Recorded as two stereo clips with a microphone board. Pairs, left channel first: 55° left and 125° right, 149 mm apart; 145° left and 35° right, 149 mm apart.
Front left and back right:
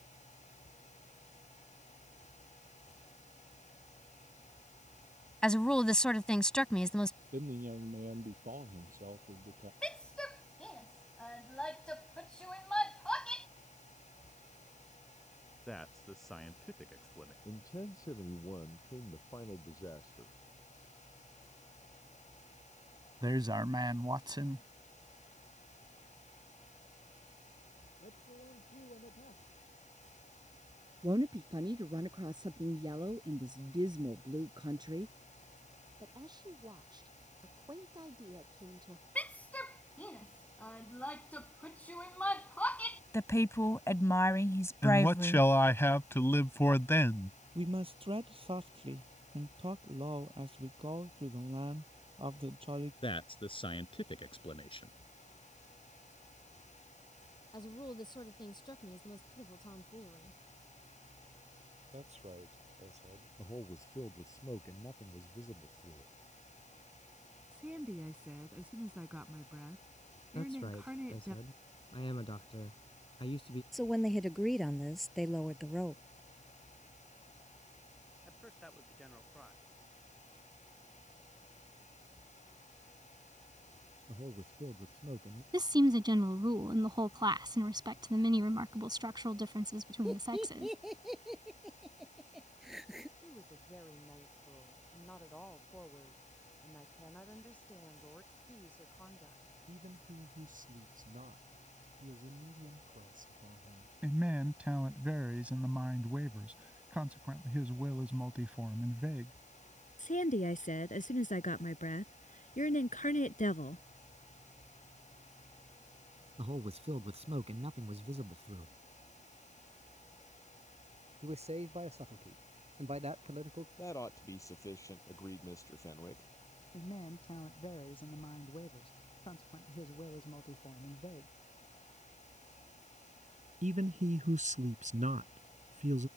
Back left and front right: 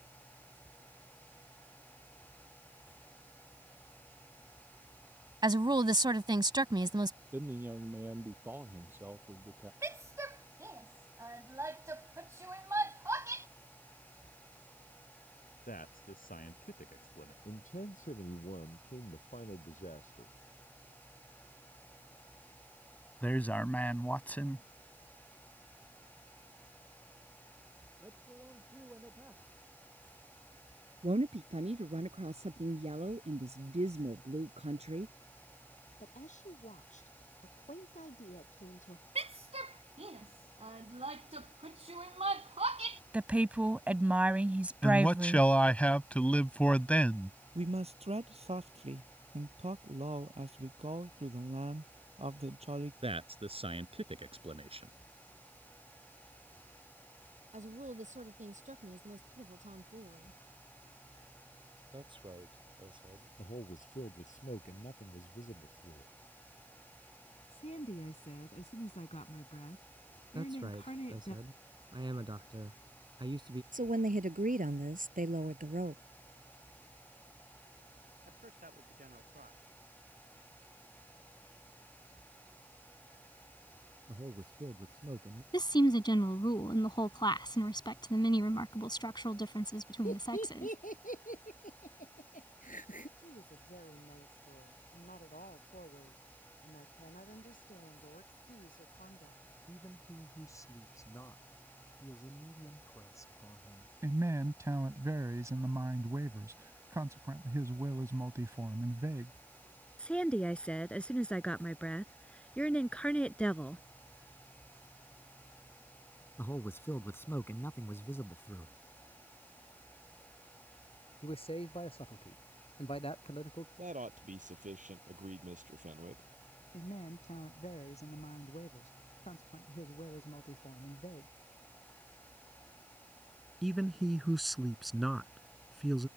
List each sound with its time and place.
5.4 s a woman speaking: 25° right
7.3 s a man speaking: 110° right
9.8 s a woman speaking: 15° right
15.7 s a man speaking: 145° left
17.4 s a man speaking: 120° left
23.2 s a man speaking: 145° right
28.0 s a man speaking: 45° left
31.0 s a woman speaking: 70° right
36.0 s a woman speaking: 175° left
39.1 s a woman speaking: 20° right
43.1 s a woman speaking: 30° left
44.8 s a man speaking: 85° left
47.5 s a man speaking: 75° right
53.0 s a man speaking: 10° left
57.5 s a woman speaking: 5° right
61.9 s a man speaking: 90° right
63.4 s a man speaking: 125° left
67.5 s a woman speaking: 160° left
70.3 s a man speaking: 15° left
73.7 s a woman speaking: 35° right
78.2 s a man speaking: 35° right
84.1 s a man speaking: 85° right
85.5 s a woman speaking: 170° right
90.0 s laughter: 150° left
93.2 s a woman speaking: 135° left
99.7 s a man speaking: 145° right
104.0 s a man speaking: 60° right
110.0 s a woman speaking: 65° left
116.4 s a man speaking: 145° right
121.2 s a man speaking: 165° right
123.8 s a man speaking: 10° right
126.7 s a man speaking: 110° left
133.6 s a man speaking: 125° right